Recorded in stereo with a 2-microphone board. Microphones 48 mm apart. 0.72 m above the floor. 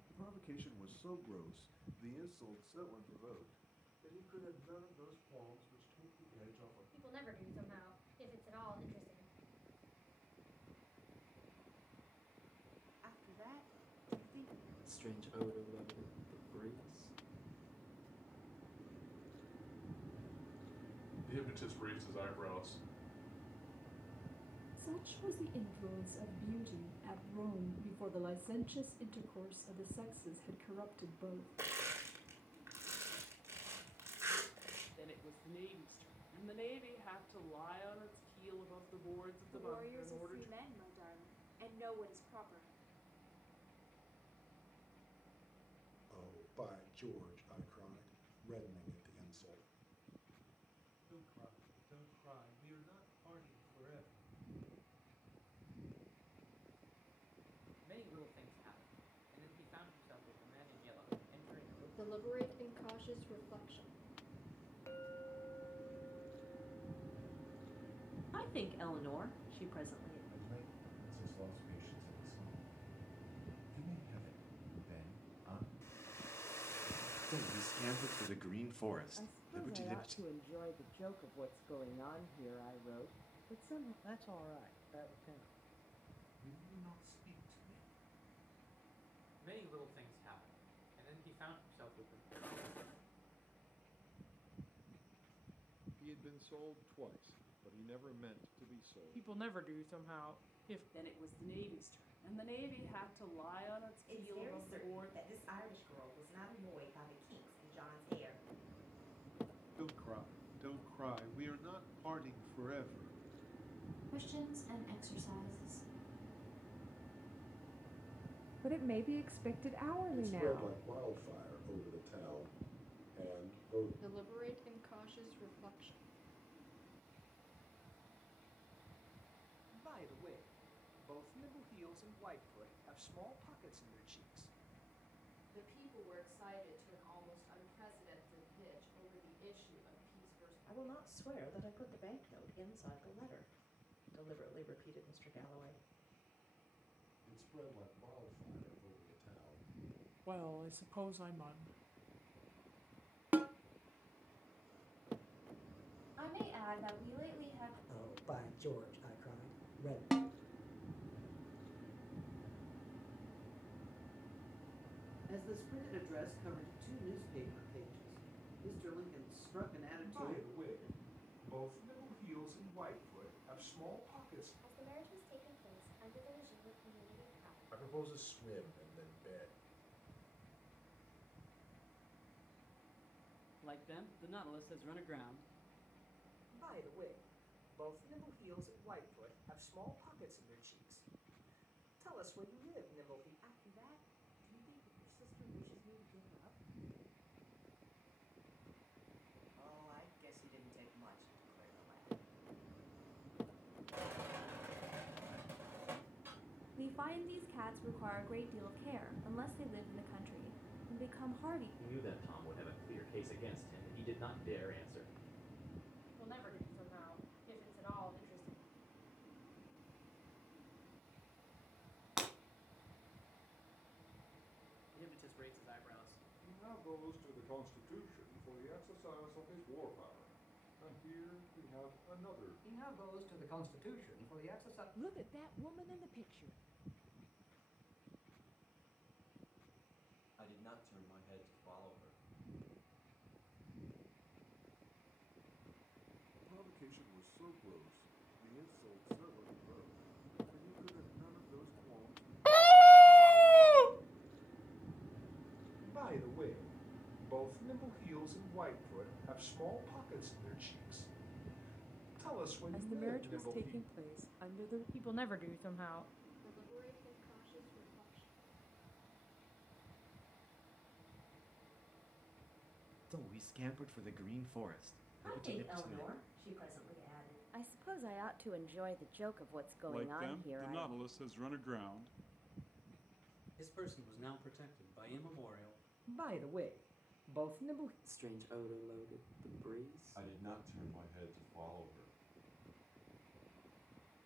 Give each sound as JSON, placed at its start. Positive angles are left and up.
{"t": 0.1, "sound": "a man speaking", "side_deg": 40, "distance_m": 1.3}
{"t": 6.9, "sound": "a woman speaking", "side_deg": -15, "distance_m": 3.5}
{"t": 13.0, "sound": "a woman speaking", "side_deg": -60, "distance_m": 1.4}
{"t": 14.8, "sound": "a man speaking", "side_deg": -15, "distance_m": 2.5}
{"t": 21.3, "sound": "a man speaking", "side_deg": 65, "distance_m": 3.5}
{"t": 24.8, "sound": "a woman speaking", "side_deg": -35, "distance_m": 1.5}
{"t": 31.6, "sound": "crushing", "side_deg": -65, "distance_m": 2.5}
{"t": 35.0, "sound": "a woman speaking", "side_deg": 35, "distance_m": 2.0}
{"t": 39.5, "sound": "a woman speaking", "side_deg": -60, "distance_m": 1.6}
{"t": 46.1, "sound": "a man speaking", "side_deg": 10, "distance_m": 2.0}
{"t": 51.1, "sound": "a man speaking", "side_deg": -25, "distance_m": 4.5}
{"t": 57.8, "sound": "a man speaking", "side_deg": -45, "distance_m": 1.3}
{"t": 62.0, "sound": "a woman speaking", "side_deg": 40, "distance_m": 2.5}
{"t": 64.9, "sound": "a clink", "side_deg": 70, "distance_m": 0.7}
{"t": 68.3, "sound": "a woman speaking", "side_deg": 30, "distance_m": 1.3}
{"t": 70.3, "sound": "a man speaking", "side_deg": -80, "distance_m": 2.5}
{"t": 75.8, "sound": "a hair dryer", "side_deg": 60, "distance_m": 0.8}
{"t": 77.3, "sound": "a man speaking", "side_deg": 15, "distance_m": 1.2}
{"t": 79.2, "sound": "a woman speaking", "side_deg": 45, "distance_m": 0.7}
{"t": 84.0, "sound": "a man speaking", "side_deg": 25, "distance_m": 0.8}
{"t": 86.4, "sound": "a man speaking", "side_deg": -35, "distance_m": 7.0}
{"t": 89.4, "sound": "a man speaking", "side_deg": -40, "distance_m": 5.0}
{"t": 92.3, "sound": "an explosion", "side_deg": 35, "distance_m": 1.3}
{"t": 96.0, "sound": "a man speaking", "side_deg": -30, "distance_m": 0.8}
{"t": 99.2, "sound": "a woman speaking", "side_deg": -5, "distance_m": 0.9}
{"t": 100.9, "sound": "a woman speaking", "side_deg": 55, "distance_m": 1.7}
{"t": 104.1, "sound": "a woman speaking", "side_deg": -35, "distance_m": 5.0}
{"t": 109.8, "sound": "a man speaking", "side_deg": -25, "distance_m": 1.3}
{"t": 114.1, "sound": "a woman speaking", "side_deg": -50, "distance_m": 5.5}
{"t": 118.6, "sound": "a woman speaking", "side_deg": -35, "distance_m": 0.6}
{"t": 120.1, "sound": "a man speaking", "side_deg": -40, "distance_m": 4.0}
{"t": 124.0, "sound": "a woman speaking", "side_deg": -20, "distance_m": 1.8}
{"t": 129.7, "sound": "a man speaking", "side_deg": -15, "distance_m": 1.4}
{"t": 135.5, "sound": "a woman speaking", "side_deg": -40, "distance_m": 6.5}
{"t": 140.7, "sound": "a woman speaking", "side_deg": 80, "distance_m": 3.5}
{"t": 147.3, "sound": "a man speaking", "side_deg": 0, "distance_m": 4.5}
{"t": 150.3, "sound": "a woman speaking", "side_deg": -40, "distance_m": 0.8}
{"t": 153.3, "sound": "a snare drum", "side_deg": -35, "distance_m": 0.7}
{"t": 156.2, "sound": "a woman speaking", "side_deg": -70, "distance_m": 5.5}
{"t": 157.9, "sound": "a man speaking", "side_deg": 80, "distance_m": 2.0}
{"t": 160.1, "sound": "a snare drum", "side_deg": -5, "distance_m": 0.9}
{"t": 165.3, "sound": "a man speaking", "side_deg": -25, "distance_m": 1.9}
{"t": 170.0, "sound": "a man speaking", "side_deg": -35, "distance_m": 7.0}
{"t": 174.6, "sound": "a woman speaking", "side_deg": -45, "distance_m": 3.0}
{"t": 177.7, "sound": "a man speaking", "side_deg": 40, "distance_m": 3.5}
{"t": 183.6, "sound": "a man speaking", "side_deg": 35, "distance_m": 1.1}
{"t": 186.5, "sound": "a man speaking", "side_deg": -70, "distance_m": 2.5}
{"t": 193.4, "sound": "a woman speaking", "side_deg": -65, "distance_m": 1.9}
{"t": 199.6, "sound": "a man speaking", "side_deg": -70, "distance_m": 3.0}
{"t": 203.9, "sound": "a rattle", "side_deg": -45, "distance_m": 3.5}
{"t": 206.8, "sound": "a woman speaking", "side_deg": -45, "distance_m": 1.5}
{"t": 211.8, "sound": "a man speaking", "side_deg": 70, "distance_m": 2.0}
{"t": 216.1, "sound": "a woman speaking", "side_deg": 65, "distance_m": 4.5}
{"t": 222.2, "sound": "breaking glass", "side_deg": -10, "distance_m": 2.5}
{"t": 224.9, "sound": "a man speaking", "side_deg": 50, "distance_m": 2.0}
{"t": 226.4, "sound": "a man speaking", "side_deg": 70, "distance_m": 3.0}
{"t": 232.6, "sound": "a man speaking", "side_deg": 30, "distance_m": 3.5}
{"t": 234.9, "sound": "a woman speaking", "side_deg": 5, "distance_m": 0.5}
{"t": 240.4, "sound": "a man speaking", "side_deg": 75, "distance_m": 4.5}
{"t": 246.4, "sound": "a man speaking", "side_deg": -65, "distance_m": 1.5}
{"t": 252.4, "sound": "a scream", "side_deg": 30, "distance_m": 0.7}
{"t": 255.8, "sound": "a man speaking", "side_deg": -30, "distance_m": 3.0}
{"t": 262.7, "sound": "a woman speaking", "side_deg": -45, "distance_m": 0.9}
{"t": 264.9, "sound": "a woman speaking", "side_deg": 35, "distance_m": 0.6}
{"t": 266.4, "sound": "a woman speaking", "side_deg": -20, "distance_m": 3.0}
{"t": 273.1, "sound": "a man speaking", "side_deg": -20, "distance_m": 1.0}
{"t": 275.2, "sound": "a woman speaking", "side_deg": -25, "distance_m": 5.0}
{"t": 277.5, "sound": "a woman speaking", "side_deg": -35, "distance_m": 0.6}
{"t": 279.9, "sound": "a man speaking", "side_deg": -5, "distance_m": 0.7}
{"t": 283.6, "sound": "a man speaking", "side_deg": 80, "distance_m": 3.5}
{"t": 286.1, "sound": "a man speaking", "side_deg": -35, "distance_m": 0.9}
{"t": 288.0, "sound": "a man speaking", "side_deg": -65, "distance_m": 1.8}
{"t": 290.1, "sound": "a man speaking", "side_deg": -70, "distance_m": 5.0}